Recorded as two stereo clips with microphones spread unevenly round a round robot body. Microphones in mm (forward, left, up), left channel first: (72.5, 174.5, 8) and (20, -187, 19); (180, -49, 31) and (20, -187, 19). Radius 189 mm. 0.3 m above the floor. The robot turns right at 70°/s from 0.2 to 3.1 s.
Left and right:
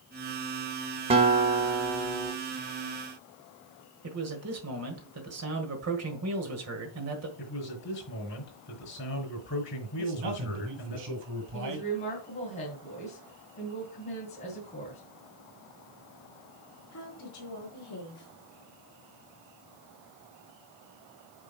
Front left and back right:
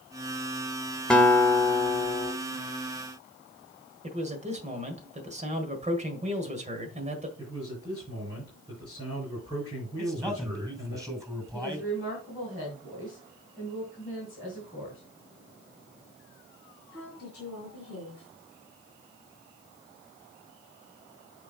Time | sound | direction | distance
1.1 | a guitar | 50° right | 1.1 m
4.0 | a man speaking | 115° right | 1.7 m
7.4 | a man speaking | 145° left | 4 m
10.0 | a man speaking | 65° right | 3.5 m
11.5 | a woman speaking | 150° left | 2 m
16.9 | a woman speaking | 135° left | 3.5 m